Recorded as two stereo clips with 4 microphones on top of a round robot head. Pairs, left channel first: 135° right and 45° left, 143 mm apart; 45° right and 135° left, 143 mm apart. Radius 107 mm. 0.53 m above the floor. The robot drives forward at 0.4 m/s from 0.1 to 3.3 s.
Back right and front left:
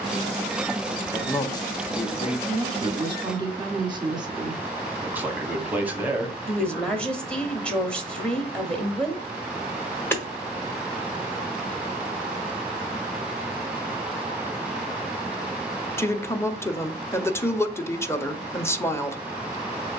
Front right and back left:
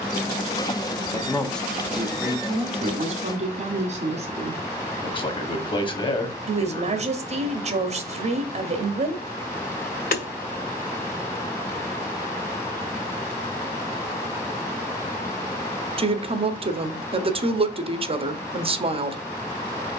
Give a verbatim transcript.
I don't know. Who's from the economists in the city? Looks like a good place there. To His Majesty George the Third of England. She had come up to them, and the two looked at each other and smiled.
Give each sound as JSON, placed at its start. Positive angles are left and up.
{"t": 1.1, "sound": "a man speaking", "azimuth_deg": -90, "distance_m": 0.7}
{"t": 2.5, "sound": "a woman speaking", "azimuth_deg": 105, "distance_m": 0.9}
{"t": 5.0, "sound": "a man speaking", "azimuth_deg": -25, "distance_m": 1.5}
{"t": 6.5, "sound": "a woman speaking", "azimuth_deg": 145, "distance_m": 0.9}
{"t": 10.1, "sound": "hammering", "azimuth_deg": -60, "distance_m": 1.4}
{"t": 16.0, "sound": "a woman speaking", "azimuth_deg": 160, "distance_m": 0.8}